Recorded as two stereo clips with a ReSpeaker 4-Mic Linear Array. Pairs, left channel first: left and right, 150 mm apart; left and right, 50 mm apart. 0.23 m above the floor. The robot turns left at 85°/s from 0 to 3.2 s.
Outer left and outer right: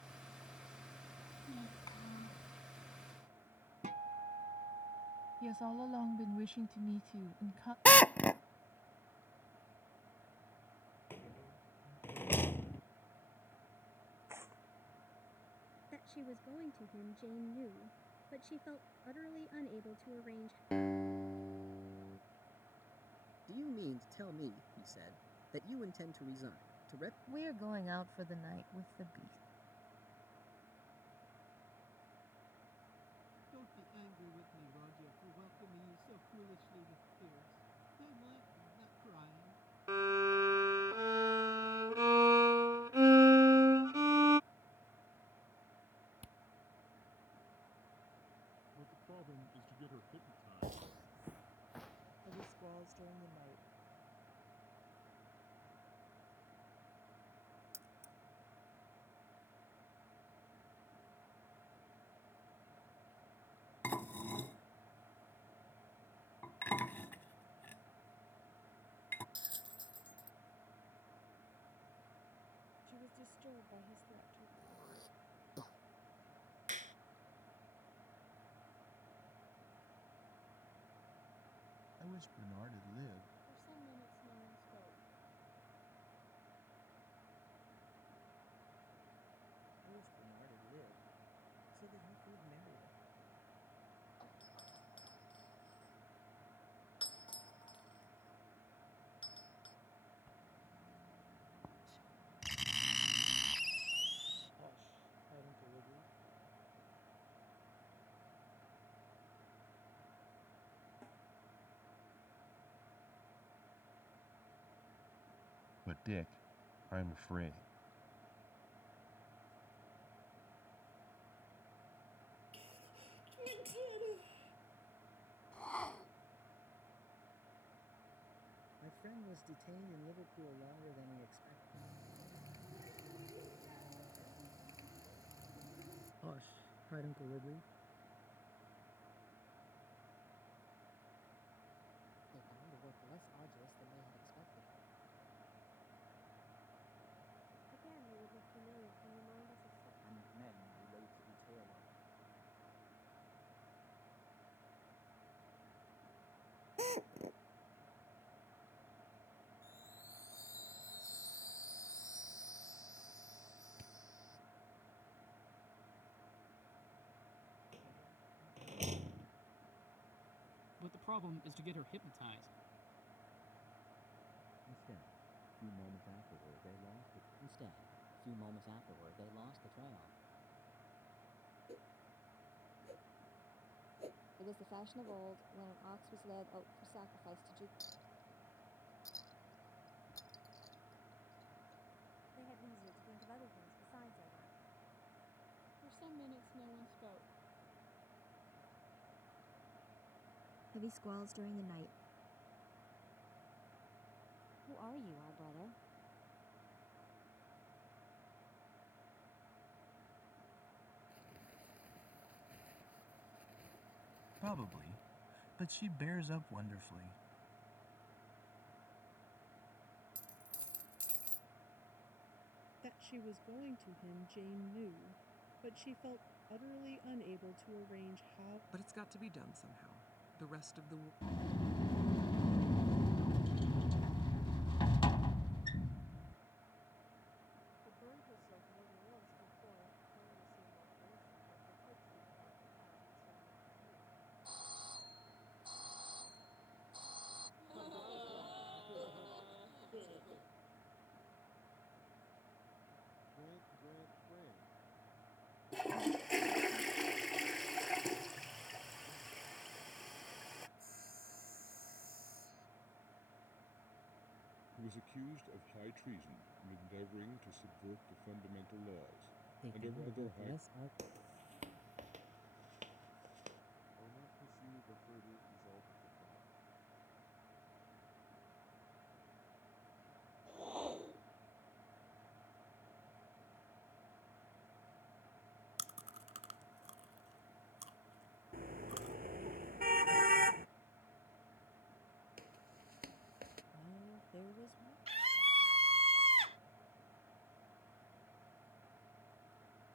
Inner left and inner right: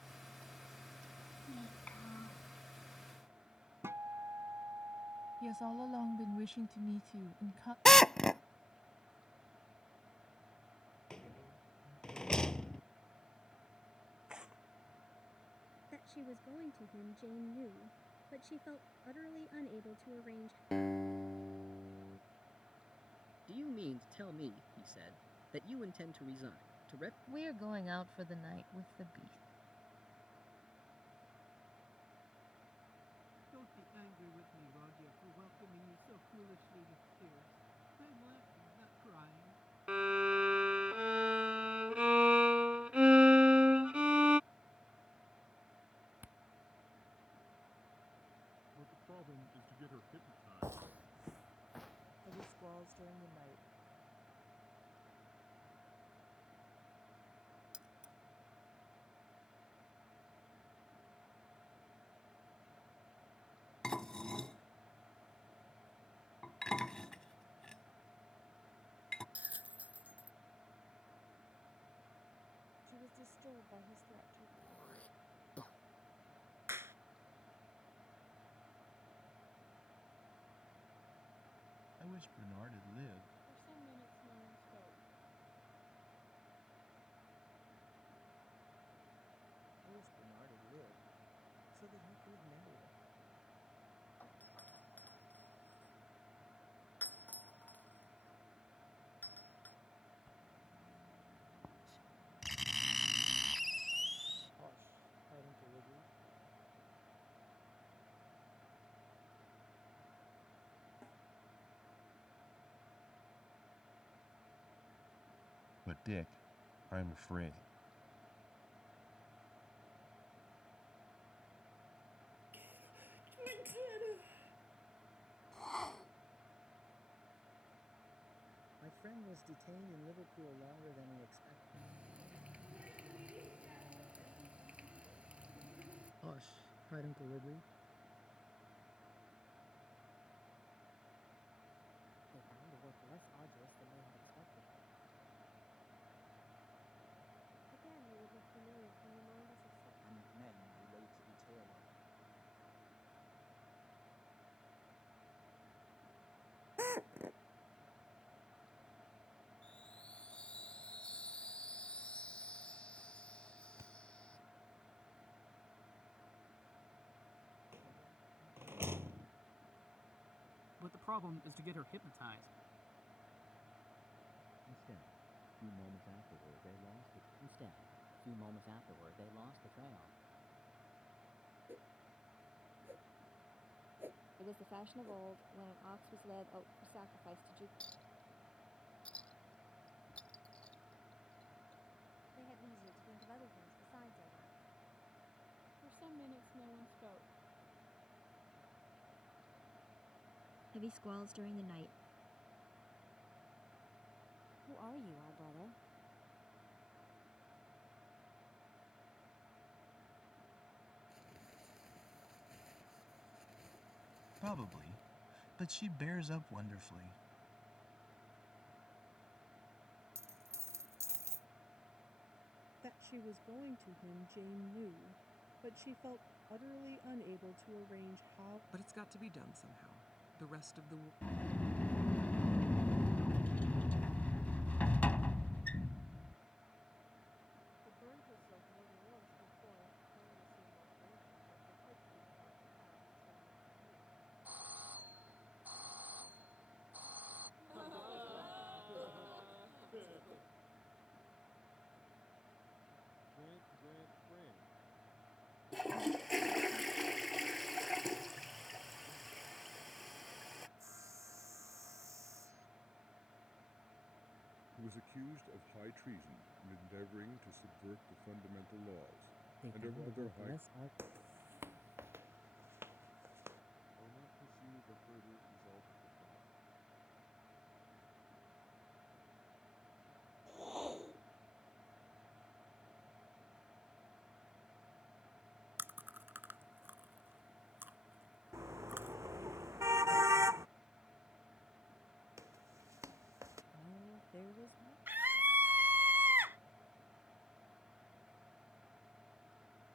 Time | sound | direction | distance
1.3 | a child speaking | 165° right | ?
3.8 | a guitar | 60° right (ahead or behind) | ?
5.4 | a woman speaking | 5° right (ahead or behind) | ?
7.8 | a drill | 10° left (ahead or behind) | ?
11.1 | a rattle | 15° left (ahead or behind) | ?
14.3 | tearing paper | 15° right (ahead or behind) | ?
15.9 | a woman speaking | 5° left (ahead or behind) | ?
20.7 | a guitar | 5° left (ahead or behind) | ?
23.5 | a man speaking | 20° right (ahead or behind) | ?
27.3 | a woman speaking | 20° right (ahead or behind) | ?
33.5 | a man speaking | 40° right (ahead or behind) | ?
39.9 | a violin | 25° right (ahead or behind) | ?
46.2 | hammering | 45° right (ahead or behind) | ?
48.8 | a man speaking | 40° right (ahead or behind) | ?
50.6 | footsteps | 75° right (ahead or behind) | ?
52.2 | a woman speaking | 50° right (ahead or behind) | ?
57.7 | keys jangling | 20° right (ahead or behind) | ?
63.8 | dishes clattering | 15° left (ahead or behind) | ?
69.3 | a bell | 35° right (ahead or behind) | ?
72.9 | a woman speaking | 65° right (ahead or behind) | ?
74.6 | throat clearing | 25° left (ahead or behind) | ?
76.7 | a clap | 60° right (ahead or behind) | ?
82.0 | a man speaking | 30° right (ahead or behind) | ?
83.5 | a woman speaking | 25° left (ahead or behind) | ?
89.8 | a man speaking | 80° right | ?
94.2 | a doorbell | 35° left (ahead or behind) | ?
100.3 | writing | centre (ahead or behind) | ?
104.6 | a man speaking | 50° right (ahead or behind) | ?
111.0 | a snare drum | centre (ahead or behind) | ?
115.9 | a man speaking | 10° right (ahead or behind) | ?
122.5 | a sneeze | 40° right (ahead or behind) | ?
125.5 | a whoosh | 10° left (ahead or behind) | ?
128.8 | a man speaking | 70° right (ahead or behind) | ?
131.7 | a running tap | 25° right (ahead or behind) | ?
136.2 | a man speaking | 15° right (ahead or behind) | ?
142.3 | a man speaking | 30° left (ahead or behind) | ?
147.7 | a woman speaking | 5° left (ahead or behind) | ?
150.0 | a man speaking | 10° right (ahead or behind) | ?
156.8 | a drill | 45° right (ahead or behind) | ?
159.6 | a chime | 20° left (ahead or behind) | ?
163.8 | a thud | 75° right (ahead or behind) | ?
167.7 | a rattle | 50° right (ahead or behind) | ?
170.8 | a man speaking | 55° right (ahead or behind) | ?
174.7 | a man speaking | 15° left (ahead or behind) | ?
177.4 | a man speaking | 30° right (ahead or behind) | ?
181.7 | a whoosh | 45° right (ahead or behind) | ?
184.4 | a woman speaking | 30° right (ahead or behind) | ?
187.8 | a clink | 20° left (ahead or behind) | ?
192.4 | a woman speaking | 15° left (ahead or behind) | ?
195.8 | a woman speaking | 30° right (ahead or behind) | ?
200.7 | a woman speaking | 20° right (ahead or behind) | ?
204.7 | a woman speaking | 5° left (ahead or behind) | ?
211.1 | crumpling | 10° right (ahead or behind) | ?
214.4 | a man speaking | 15° right (ahead or behind) | ?
220.2 | a dropped coin | 70° right (ahead or behind) | ?
222.8 | a woman speaking | 65° right (ahead or behind) | ?
228.7 | a woman speaking | centre (ahead or behind) | ?
231.2 | a sliding door | 35° left (ahead or behind) | ?
237.8 | a woman speaking | 25° left (ahead or behind) | ?
244.4 | a doorbell | 35° right (ahead or behind) | ?
247.6 | laughter | 40° right (ahead or behind) | ?
253.3 | a man speaking | 25° left (ahead or behind) | ?
255.7 | a toilet flushing | centre (ahead or behind) | ?
260.8 | sawing | 85° right | ?
264.8 | a man speaking | 55° right (ahead or behind) | ?
269.6 | a man speaking | 45° right (ahead or behind) | ?
271.0 | footsteps | 50° right (ahead or behind) | ?
274.0 | a man speaking | 20° left (ahead or behind) | ?
280.5 | a whoosh | 10° right (ahead or behind) | ?
285.8 | chewing | 45° right (ahead or behind) | ?
288.5 | a car horn | 75° right (ahead or behind) | ?
292.4 | footsteps | 80° right | ?
293.7 | a woman speaking | 40° left (ahead or behind) | ?
295.1 | a scream | 45° right (ahead or behind) | ?